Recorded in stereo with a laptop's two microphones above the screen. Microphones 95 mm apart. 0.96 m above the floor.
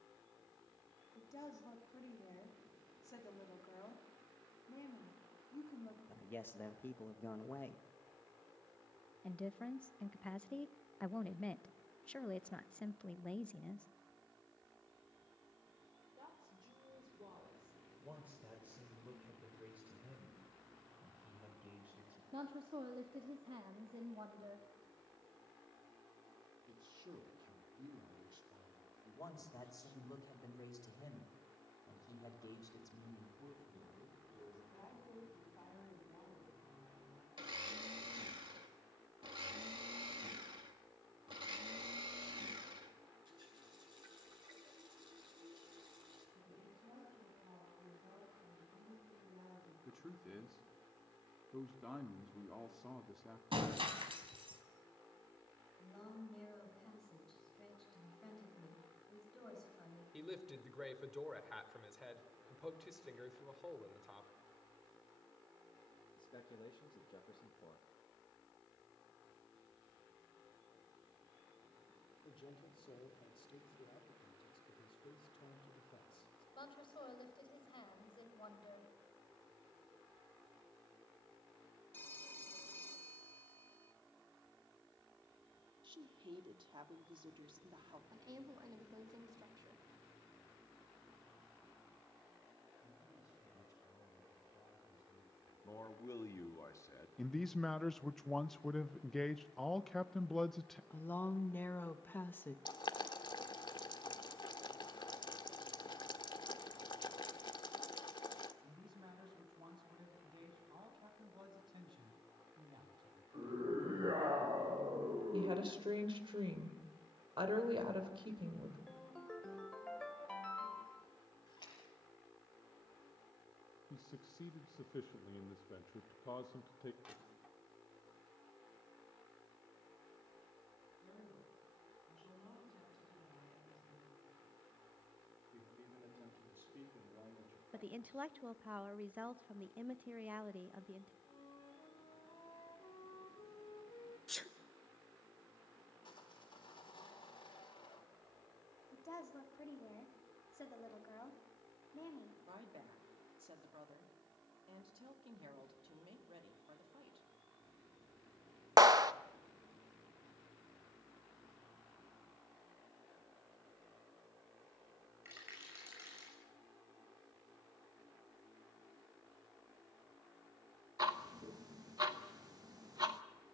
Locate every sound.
1.1 s a woman speaking: 40° left (ahead or behind), 2.5 m
6.1 s a man speaking: 25° left (ahead or behind), 1.3 m
9.2 s a woman speaking: 10° left (ahead or behind), 0.6 m
16.2 s a woman speaking: 55° right (ahead or behind), 2.5 m
18.0 s a man speaking: 15° right (ahead or behind), 4.5 m
22.3 s a woman speaking: 60° right (ahead or behind), 1.3 m
26.7 s a man speaking: 50° right (ahead or behind), 2.0 m
29.1 s a man speaking: 40° left (ahead or behind), 3.5 m
33.4 s a man speaking: 55° right (ahead or behind), 6.5 m
34.7 s a woman speaking: 25° left (ahead or behind), 6 m
37.4 s a blender: 60° right (ahead or behind), 1.7 m
43.2 s a running tap: 55° right (ahead or behind), 7.5 m
46.4 s a woman speaking: 55° right (ahead or behind), 6.5 m
49.9 s a man speaking: 5° right (ahead or behind), 1.6 m
53.5 s breaking glass: 70° right (ahead or behind), 3 m
55.8 s a woman speaking: 5° left (ahead or behind), 6 m
60.1 s a man speaking: 5° right (ahead or behind), 3 m
66.2 s a man speaking: 55° left (ahead or behind), 1.3 m
72.2 s a man speaking: 70° left (ahead or behind), 3 m
76.5 s a woman speaking: 65° left (ahead or behind), 3.5 m
81.9 s a phone ringing: 20° left (ahead or behind), 2 m
85.8 s a woman speaking: 60° right (ahead or behind), 1.8 m
88.1 s a woman speaking: 40° right (ahead or behind), 2 m
92.8 s a man speaking: 40° left (ahead or behind), 7.5 m
95.6 s a man speaking: 35° left (ahead or behind), 2 m
97.2 s a man speaking: 5° left (ahead or behind), 0.6 m
100.9 s a woman speaking: 20° left (ahead or behind), 0.8 m
102.7 s boiling: 55° left (ahead or behind), 1.3 m
108.6 s a man speaking: 55° right (ahead or behind), 7 m
113.3 s a scream: 65° right (ahead or behind), 4 m
115.3 s a woman speaking: 65° right (ahead or behind), 3.5 m
118.9 s a ringtone: 10° left (ahead or behind), 2.5 m
121.5 s a splash: 50° left (ahead or behind), 4.5 m
123.9 s a man speaking: 40° left (ahead or behind), 0.7 m
127.0 s crushing: 10° right (ahead or behind), 3 m
131.0 s a woman speaking: 5° left (ahead or behind), 7.5 m
135.5 s a man speaking: 25° right (ahead or behind), 2.5 m
137.7 s a woman speaking: 15° right (ahead or behind), 0.7 m
141.2 s a flute: 65° left (ahead or behind), 3 m
144.3 s a sneeze: 5° left (ahead or behind), 0.8 m
146.1 s sawing: 65° left (ahead or behind), 3.5 m
148.9 s a woman speaking: 35° left (ahead or behind), 2 m
152.4 s a woman speaking: 70° right (ahead or behind), 2.5 m
158.8 s a clap: 40° right (ahead or behind), 0.5 m
165.2 s a rattle: 25° right (ahead or behind), 6.5 m
171.0 s ticking: 40° right (ahead or behind), 1.0 m